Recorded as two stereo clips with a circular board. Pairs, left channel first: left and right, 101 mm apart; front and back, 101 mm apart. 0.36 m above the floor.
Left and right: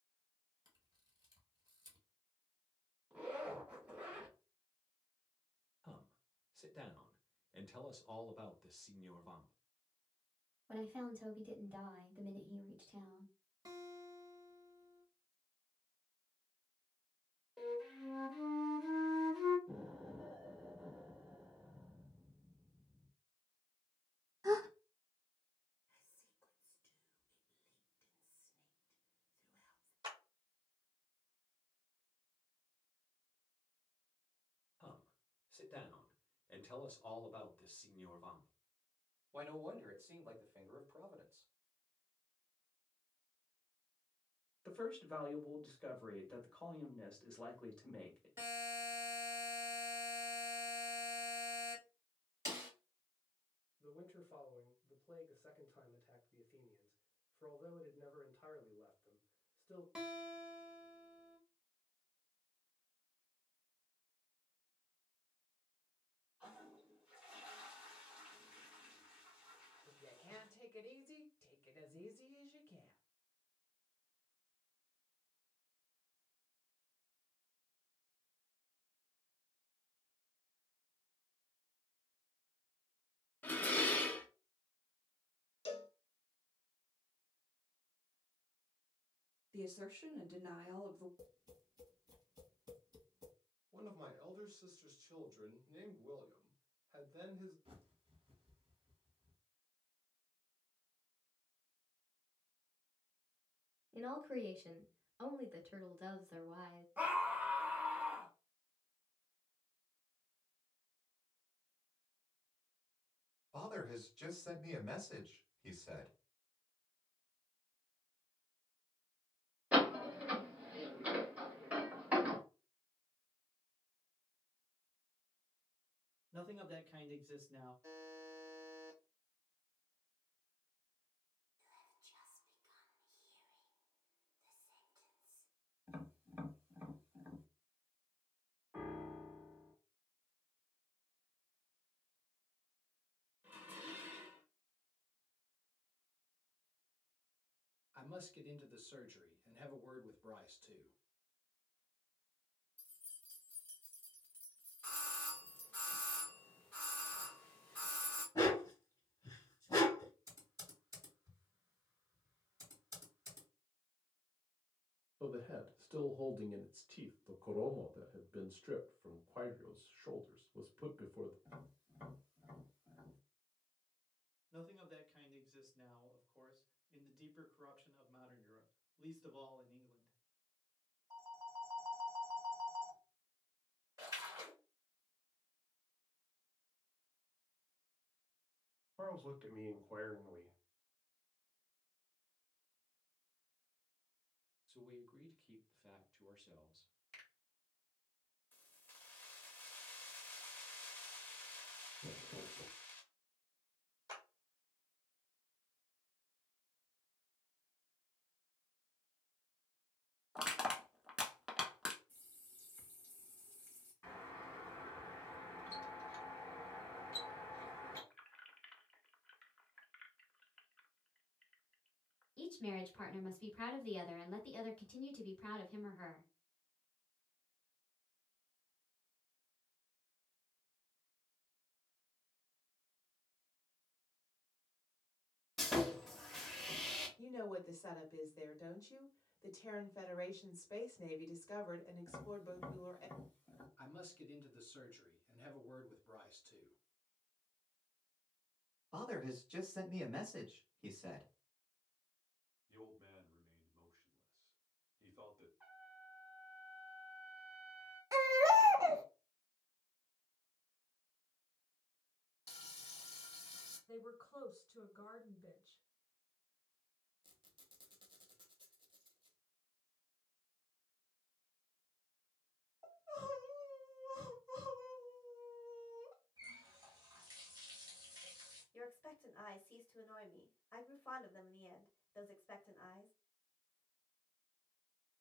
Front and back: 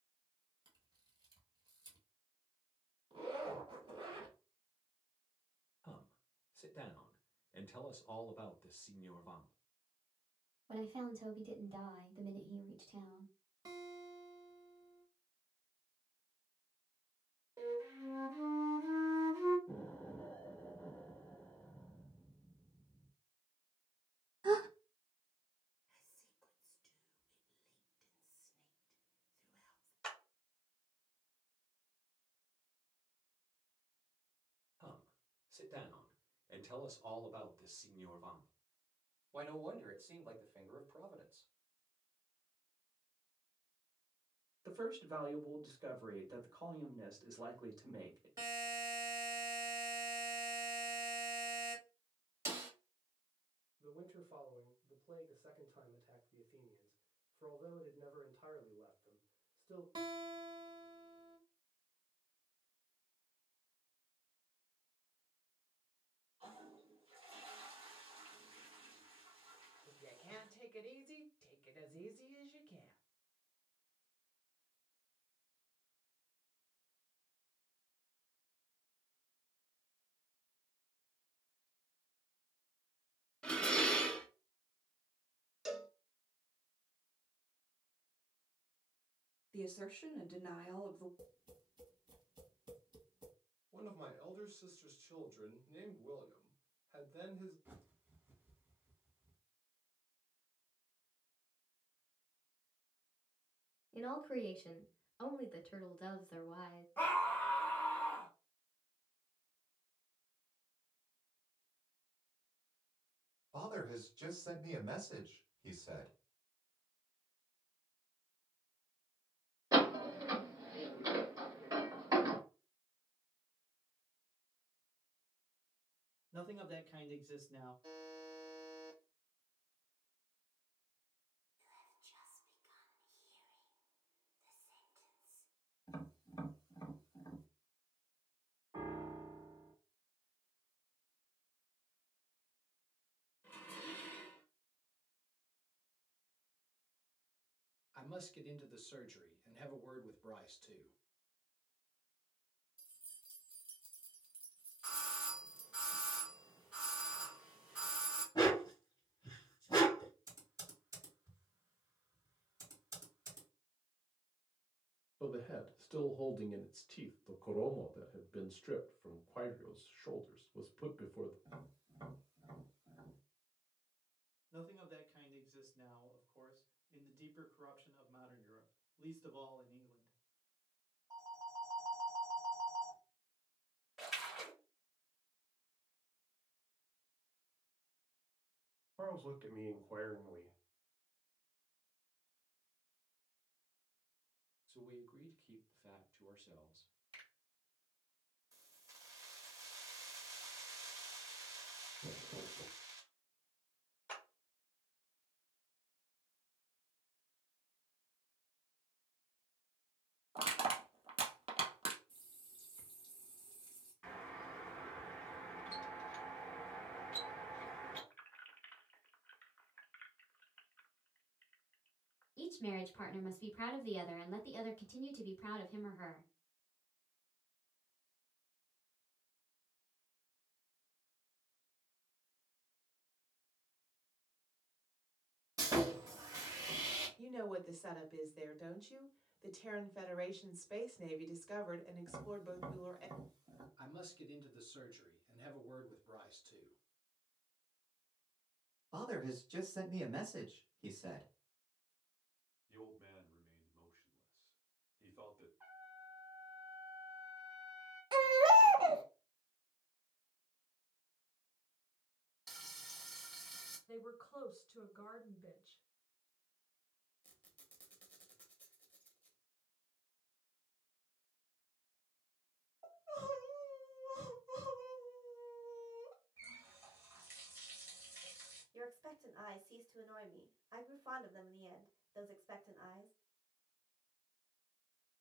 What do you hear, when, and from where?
0.7 s a camera shutter: 140° right, 1.7 m
3.1 s a zipper: 165° right, 1.6 m
5.8 s a man speaking: straight ahead, 0.8 m
10.7 s a woman speaking: 160° right, 1.8 m
13.7 s a guitar: 135° right, 0.7 m
17.6 s a flute: 175° right, 1.0 m
19.7 s an explosion: 20° right, 0.6 m
24.4 s a gasp: 145° right, 0.6 m
25.9 s whispering: 85° left, 1.0 m
30.0 s a clap: 80° right, 1.2 m
34.8 s a man speaking: 155° left, 1.1 m
39.3 s a man speaking: 135° right, 1.7 m
44.6 s a woman speaking: 165° left, 1.3 m
48.4 s a buzzer: 140° right, 2.0 m
52.5 s a snare drum: 130° right, 2.0 m
53.8 s a man speaking: 160° left, 2 m
60.0 s a guitar: 170° right, 0.6 m
66.4 s a toilet flushing: 170° right, 1.4 m
69.8 s a woman speaking: 65° left, 1.3 m
83.4 s dishes clattering: 60° left, 0.6 m
85.7 s a cowbell: 95° left, 0.5 m
89.5 s a woman speaking: 65° right, 1.0 m
91.2 s tapping: 135° right, 0.8 m
93.7 s a man speaking: 125° right, 1.3 m
97.7 s a bird: 110° right, 0.9 m
103.9 s a woman speaking: 65° right, 0.9 m
107.0 s a scream: 45° right, 0.8 m
113.5 s a man speaking: straight behind, 2.0 m
119.7 s a door slam: 155° right, 1.2 m
126.3 s a man speaking: 145° right, 1.0 m
127.8 s a buzzer: 150° right, 1.2 m
131.6 s whispering: 130° right, 2.0 m
135.9 s tapping: 30° right, 0.9 m
138.7 s a piano: 155° right, 1.4 m
143.4 s dishes clattering: 45° right, 0.9 m
147.9 s a man speaking: 80° right, 1.0 m
152.8 s keys jangling: 165° left, 1.8 m
154.8 s a doorbell: 125° left, 1.6 m
158.3 s a dog barking: 45° left, 0.8 m
160.3 s typing on a keyboard: 135° right, 2 m
165.2 s a man speaking: 75° right, 1.0 m
171.4 s tapping: 150° right, 1.8 m
174.5 s a man speaking: 170° right, 1.3 m
181.1 s a phone ringing: 140° right, 1.8 m
184.0 s a splash: 90° right, 1.4 m
189.0 s a man speaking: 145° right, 1.1 m
194.7 s a man speaking: 175° right, 0.9 m
197.1 s a finger snap: 175° left, 1.8 m
198.5 s keys jangling: 150° left, 0.6 m
202.0 s crumpling: 140° left, 0.8 m
204.1 s a clap: 65° right, 1.2 m
210.3 s crushing: 175° right, 0.7 m
212.1 s a running tap: 160° left, 1.5 m
214.0 s a doorbell: 70° left, 1.9 m
218.1 s keys jangling: 15° left, 0.6 m
222.4 s a woman speaking: 25° left, 1.1 m
235.6 s sawing: straight behind, 0.9 m
237.2 s a woman speaking: 90° left, 0.9 m
242.1 s tapping: 155° left, 0.7 m
243.8 s a man speaking: 160° left, 1.8 m
248.9 s a man speaking: 165° right, 1.4 m
252.7 s a man speaking: 130° right, 1.2 m
255.6 s a trumpet: 140° right, 1.0 m
258.1 s a baby crying: 145° right, 0.5 m
262.5 s frying: 90° left, 0.7 m
263.9 s a woman speaking: 60° left, 1.3 m
267.2 s a squeak: 70° right, 0.6 m
272.8 s crying: 135° right, 1.9 m
276.4 s a running tap: 120° right, 0.9 m
278.7 s a woman speaking: 150° left, 1.1 m